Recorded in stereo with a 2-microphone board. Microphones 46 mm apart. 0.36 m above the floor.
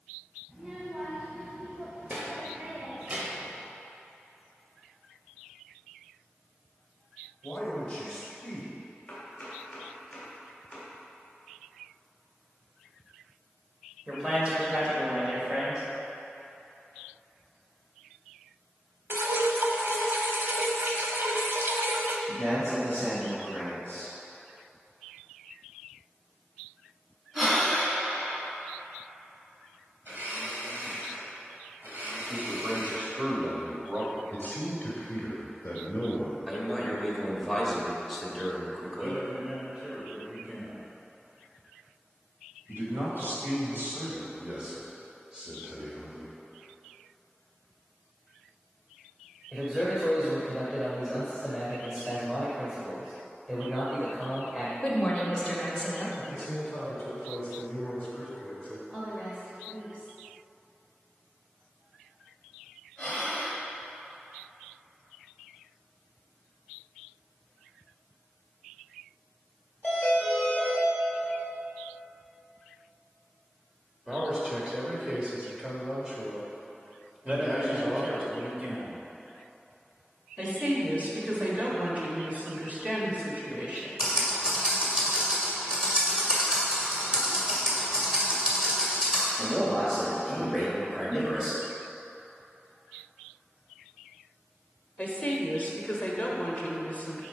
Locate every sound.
0.5 s a child speaking: 25° right (ahead or behind), 1.6 m
7.4 s a man speaking: 20° left (ahead or behind), 1.8 m
9.1 s chopping: 20° left (ahead or behind), 1.7 m
14.1 s a man speaking: 25° right (ahead or behind), 1.7 m
19.1 s dripping: 60° right (ahead or behind), 0.6 m
22.3 s a man speaking: 65° right (ahead or behind), 2.0 m
27.4 s breathing: centre (ahead or behind), 1.9 m
30.1 s a blender: 50° right (ahead or behind), 1.3 m
32.3 s a man speaking: 40° right (ahead or behind), 1.3 m
34.3 s a man speaking: 40° left (ahead or behind), 1.6 m
36.5 s a man speaking: centre (ahead or behind), 1.2 m
39.0 s a man speaking: 30° right (ahead or behind), 1.5 m
42.7 s a man speaking: 55° right (ahead or behind), 1.6 m
44.4 s a man speaking: 20° right (ahead or behind), 1.2 m
49.5 s a man speaking: 10° right (ahead or behind), 1.6 m
54.8 s a woman speaking: 20° left (ahead or behind), 1.2 m
56.2 s a man speaking: 20° left (ahead or behind), 1.9 m
58.9 s a woman speaking: 25° right (ahead or behind), 1.1 m
63.0 s breathing: 25° left (ahead or behind), 2.0 m
69.8 s a doorbell: 15° left (ahead or behind), 2 m
74.1 s a man speaking: 25° right (ahead or behind), 1.1 m
77.2 s a man speaking: 30° right (ahead or behind), 0.9 m
80.4 s a woman speaking: 35° right (ahead or behind), 1.2 m
84.0 s typing on a keyboard: 20° right (ahead or behind), 1.5 m
89.4 s a man speaking: 5° right (ahead or behind), 1.3 m
95.0 s a woman speaking: 30° left (ahead or behind), 0.9 m